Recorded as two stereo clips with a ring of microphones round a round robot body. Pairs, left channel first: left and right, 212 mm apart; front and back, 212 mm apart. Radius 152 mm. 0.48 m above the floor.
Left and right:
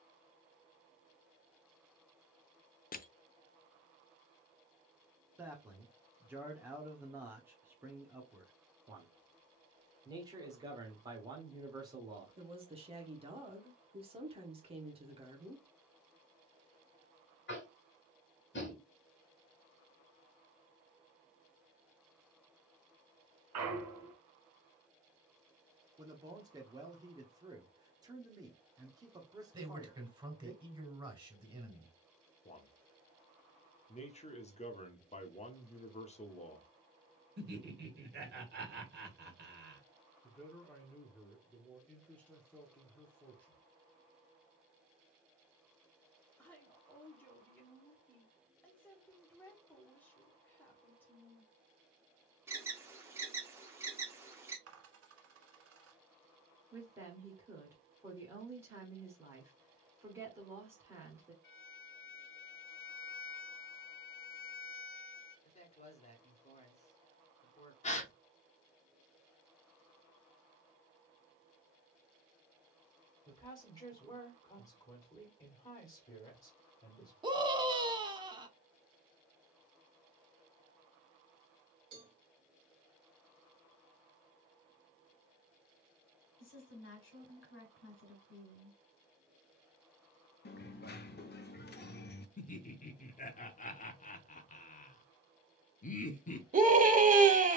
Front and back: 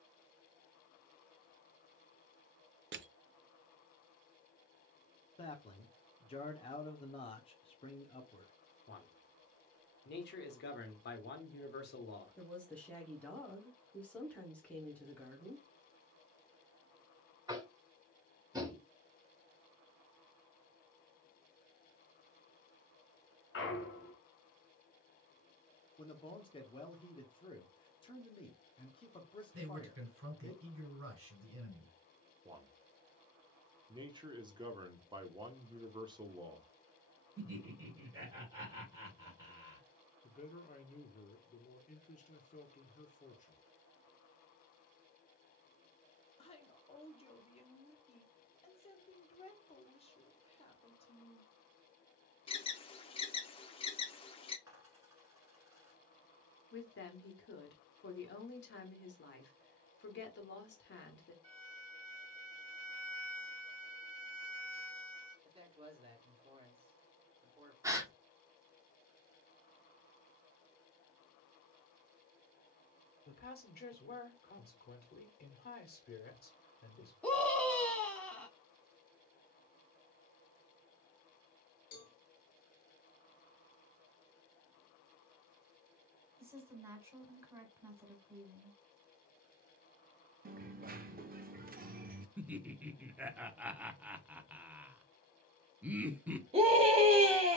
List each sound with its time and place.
2.9 s crushing: 140° left, 0.6 m
5.4 s a man speaking: 20° right, 0.8 m
8.9 s a man speaking: 20° right, 1.1 m
12.4 s a woman speaking: 75° right, 1.2 m
17.5 s tapping: 110° left, 1.6 m
23.5 s a clunk: 55° right, 0.5 m
26.0 s a man speaking: 35° right, 0.8 m
29.5 s a man speaking: 160° right, 2 m
32.5 s a man speaking: 125° left, 1.0 m
37.4 s laughter: 105° right, 1.8 m
40.2 s a man speaking: 10° left, 1.0 m
46.4 s a woman speaking: 15° left, 1.1 m
52.5 s an alarm: 25° right, 0.6 m
54.7 s a dropped coin: 100° right, 1.2 m
56.7 s a woman speaking: 15° right, 1.2 m
61.4 s a violin: 120° left, 1.5 m
65.5 s a man speaking: 130° left, 1.5 m
67.8 s a gasp: 115° left, 1.1 m
73.2 s a woman speaking: 20° left, 1.8 m
77.2 s a scream: 75° right, 0.8 m
81.9 s a cowbell: 30° right, 1.6 m
86.4 s a woman speaking: 100° left, 2.0 m
90.5 s a dropped coin: 130° left, 0.7 m
92.4 s laughter: 100° left, 0.8 m
96.5 s a scream: 125° right, 1.4 m